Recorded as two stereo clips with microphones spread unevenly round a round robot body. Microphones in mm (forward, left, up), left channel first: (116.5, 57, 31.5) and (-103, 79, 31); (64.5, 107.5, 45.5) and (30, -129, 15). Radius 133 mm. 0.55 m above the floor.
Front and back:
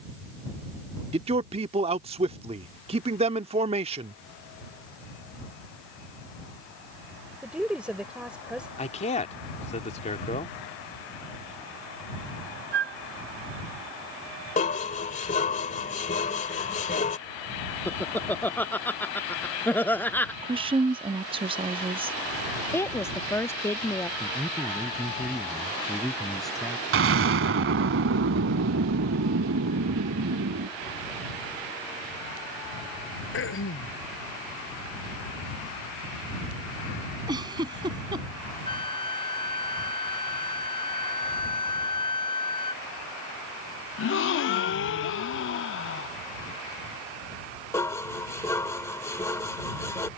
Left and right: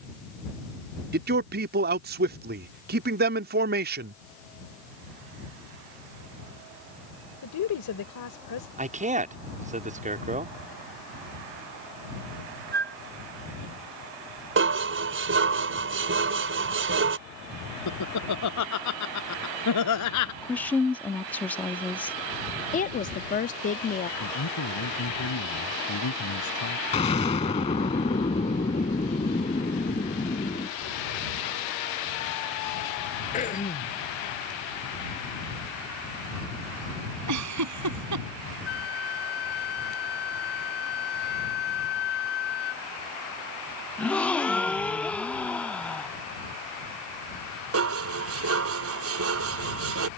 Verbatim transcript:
Get your people out swiftly, keeping them in formation. The duties of the class president... I can't, said the Scarecrow. Cushions and exercises. It was the first big meal. In April eighteen thirty-one, the weekend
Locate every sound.
1.1 s a man speaking: 125° right
7.4 s a woman speaking: 90° left
8.8 s a man speaking: 60° right
12.7 s a flute: 145° right
14.6 s dishes clattering: 65° right
17.9 s laughter: 75° left
20.4 s a woman speaking: 175° left
22.7 s a woman speaking: 60° left
24.2 s a man speaking: 85° left
26.9 s an explosion: 150° left
33.3 s throat clearing: 25° left
37.3 s a giggle: 110° right
38.6 s a flute: 60° left
44.0 s a gasp: 10° right
47.7 s dishes clattering: 85° right